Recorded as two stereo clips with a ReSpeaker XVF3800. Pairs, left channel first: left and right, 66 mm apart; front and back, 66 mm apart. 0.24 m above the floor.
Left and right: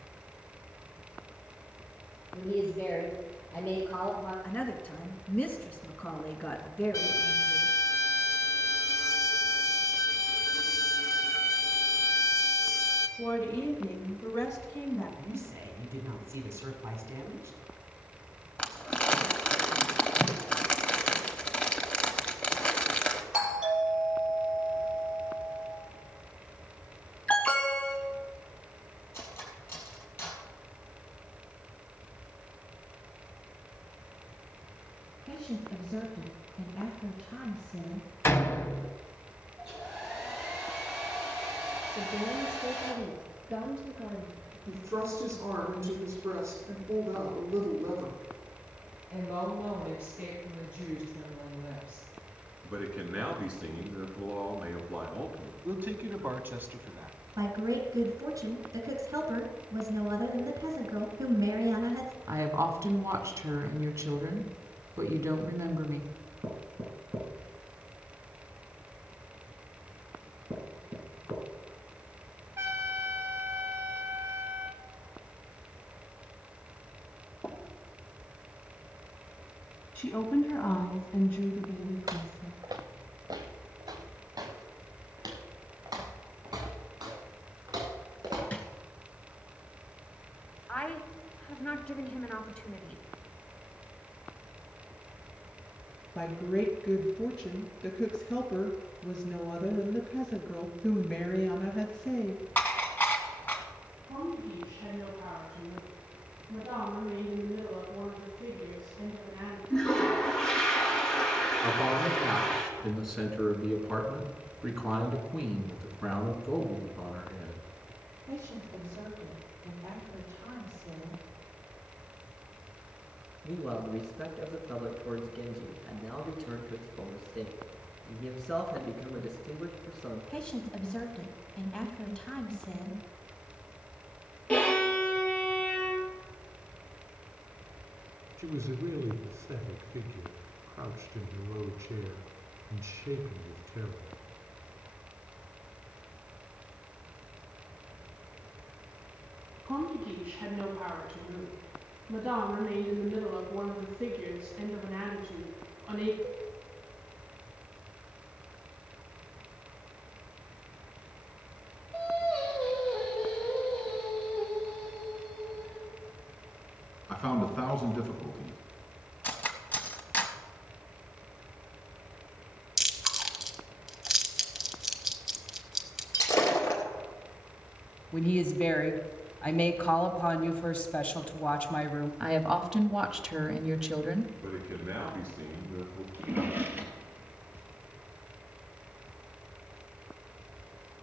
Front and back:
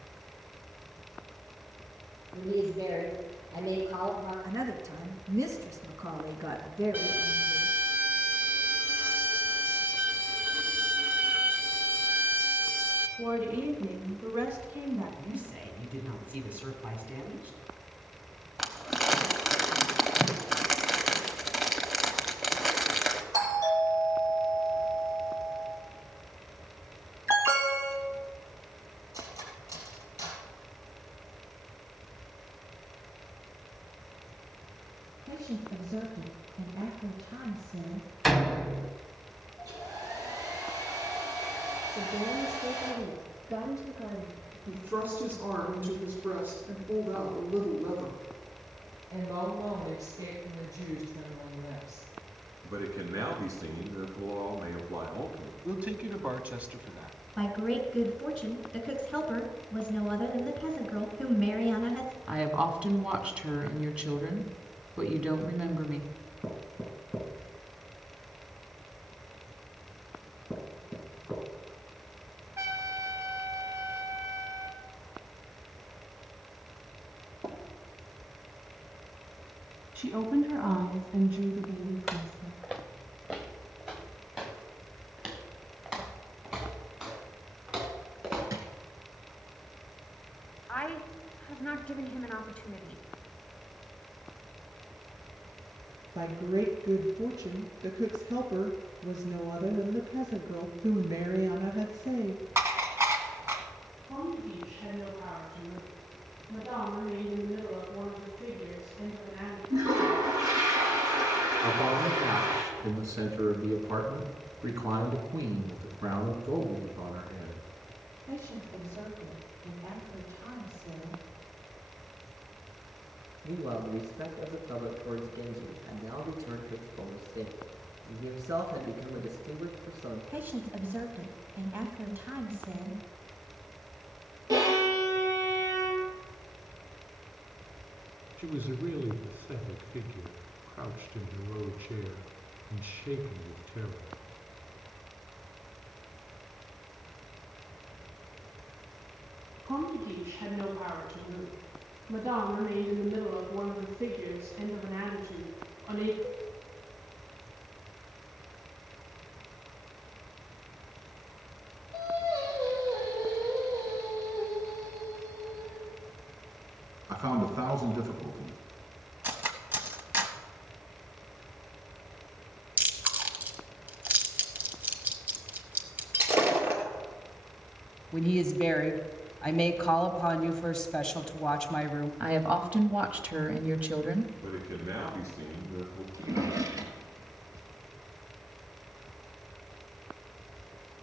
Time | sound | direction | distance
2.3 | a woman speaking | 155° left | 5 m
4.4 | a woman speaking | 155° left | 2.5 m
6.9 | a violin | 125° left | 1.1 m
13.2 | a woman speaking | 130° left | 2.5 m
15.2 | a woman speaking | 120° right | 2.5 m
18.6 | crumpling | 90° left | 1.0 m
23.3 | a doorbell | 165° right | 6 m
27.3 | an alarm | 155° left | 2.5 m
29.1 | cutlery clinking | 145° left | 3.5 m
35.2 | a woman speaking | 175° left | 2.5 m
38.2 | a door slam | 90° left | 0.8 m
39.6 | a hair dryer | 165° right | 5 m
41.9 | a woman speaking | 160° right | 6 m
44.7 | a woman speaking | 125° right | 2.5 m
49.1 | a woman speaking | 160° right | 5.5 m
52.6 | a man speaking | 165° right | 3 m
55.6 | a man speaking | 125° right | 1.2 m
57.4 | a woman speaking | 100° right | 2.5 m
62.3 | a woman speaking | 110° right | 1.7 m
66.4 | knocking | 100° right | 3 m
72.6 | a trumpet | 135° right | 1.3 m
77.4 | tapping | 155° left | 3.5 m
80.0 | a woman speaking | 135° left | 1.7 m
82.1 | footsteps | 95° right | 1.2 m
88.5 | a drawer | 160° left | 1.7 m
90.7 | a woman speaking | 45° left | 1.0 m
96.2 | a woman speaking | 170° left | 3.5 m
102.6 | dishes clattering | 145° left | 1.5 m
104.0 | a woman speaking | 110° right | 6 m
109.7 | a toilet flushing | 170° left | 5 m
111.6 | a man speaking | 175° right | 3 m
118.2 | a woman speaking | 140° right | 7 m
123.4 | a man speaking | 175° left | 3 m
130.3 | a woman speaking | 155° left | 1.7 m
134.5 | a violin | 165° left | 2.5 m
138.4 | a man speaking | 120° right | 1.8 m
149.7 | a woman speaking | 155° right | 2 m
156.2 | a cowbell | 125° right | 4.5 m
161.9 | singing | 170° left | 5 m
167.1 | a man speaking | 165° left | 2.5 m
169.2 | cutlery clinking | 140° left | 1.0 m
172.8 | chewing | 170° right | 0.9 m
176.1 | breaking glass | 125° left | 1.9 m
178.1 | a woman speaking | 65° left | 1.2 m
182.2 | a woman speaking | 160° right | 1.1 m
184.3 | a man speaking | 145° right | 3.5 m
186.1 | a drawer | 150° right | 1.5 m